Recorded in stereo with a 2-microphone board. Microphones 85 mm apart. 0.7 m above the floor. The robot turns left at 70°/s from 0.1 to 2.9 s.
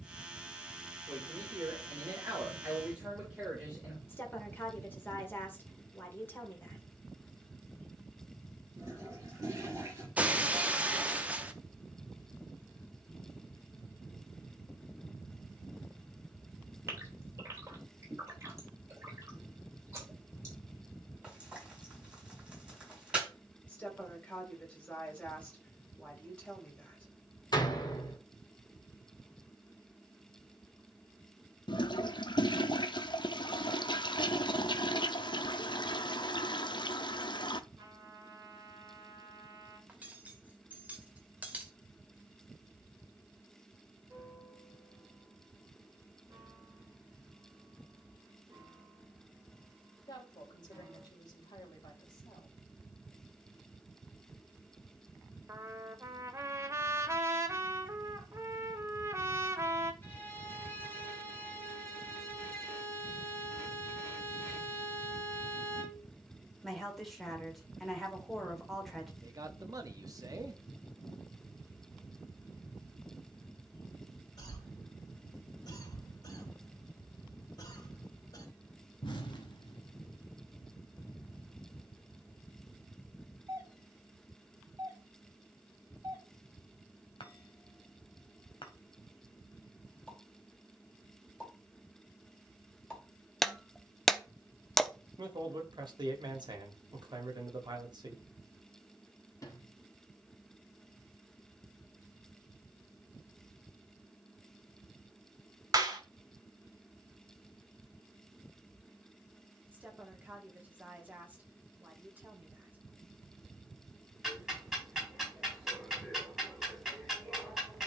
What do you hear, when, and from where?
1.1 s a man speaking: 35° right, 3 m; by 4.0 s 165° right, 3 m
4.1 s a woman speaking: 25° left (ahead or behind), 1.9 m
8.8 s a toilet flushing: 40° right (ahead or behind), 4.5 m
10.2 s breaking glass: 20° right (ahead or behind), 0.7 m
16.9 s a gasp: 30° right (ahead or behind), 3 m
21.2 s frying: 10° right (ahead or behind), 4 m
23.7 s a woman speaking: 15° left (ahead or behind), 3 m
27.5 s a door slam: 55° left (ahead or behind), 1.5 m
31.7 s a toilet flushing: 60° left (ahead or behind), 0.5 m
37.8 s a trumpet: 55° right (ahead or behind), 2.5 m
39.9 s cutlery clinking: 15° right (ahead or behind), 1.7 m
44.1 s a piano: 25° right (ahead or behind), 3.5 m
50.1 s a woman speaking: 55° left (ahead or behind), 3 m
55.5 s a trumpet: 35° right (ahead or behind), 0.8 m
60.0 s a violin: 25° left (ahead or behind), 2 m
66.6 s a woman speaking: 5° left (ahead or behind), 2 m
69.2 s a man speaking: 45° right (ahead or behind), 1.0 m
74.4 s a cough: 50° left (ahead or behind), 3 m
79.0 s an explosion: 65° left (ahead or behind), 1.5 m
83.5 s a doorbell: 40° right (ahead or behind), 1.5 m
87.2 s a chime: 80° left, 1.3 m
90.1 s a pop: 15° left (ahead or behind), 2.5 m
93.4 s breaking glass: centre (ahead or behind), 0.5 m
95.2 s a man speaking: 55° right (ahead or behind), 1.6 m
99.4 s a sliding door: 45° left (ahead or behind), 1.7 m
105.7 s a clap: 50° right (ahead or behind), 1.2 m
109.7 s a woman speaking: 20° right (ahead or behind), 1.6 m
114.2 s ticking: 5° right (ahead or behind), 6 m